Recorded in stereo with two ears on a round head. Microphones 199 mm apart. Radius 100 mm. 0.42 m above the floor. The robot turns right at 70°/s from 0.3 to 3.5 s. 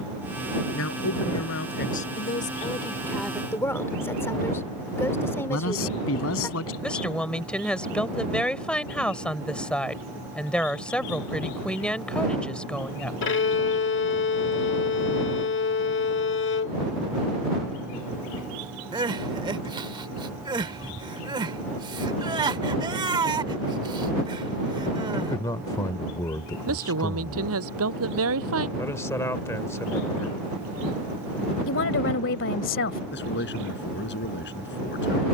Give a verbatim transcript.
Now open your mouth and speak. The most elegant crowd of the world, said Summers. Goes the same Let as us be less like... Mister Wilmington has built a very fine house on this side, and there are several pretty Queen Anne cottages going up. I could not find a word that Mister Wilmington has built a very fine... Let us set out then, said the He wanted to run away by himself. This relation, therefore, is a relation of four.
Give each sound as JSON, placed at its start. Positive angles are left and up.
{"t": 0.7, "sound": "a man speaking", "azimuth_deg": 55}
{"t": 2.2, "sound": "a woman speaking", "azimuth_deg": 100}
{"t": 3.5, "sound": "a woman speaking", "side_deg": 10}
{"t": 5.5, "sound": "a man speaking", "side_deg": 65}
{"t": 6.8, "sound": "a woman speaking", "side_deg": 5}
{"t": 13.2, "sound": "a violin", "side_deg": 55}
{"t": 18.9, "sound": "crying", "side_deg": -20}
{"t": 25.1, "sound": "a man speaking", "side_deg": 15}
{"t": 26.7, "sound": "a woman speaking", "side_deg": -70}
{"t": 28.8, "sound": "a man speaking", "side_deg": 10}
{"t": 31.7, "sound": "a woman speaking", "side_deg": 55}
{"t": 33.1, "sound": "a man speaking", "side_deg": 55}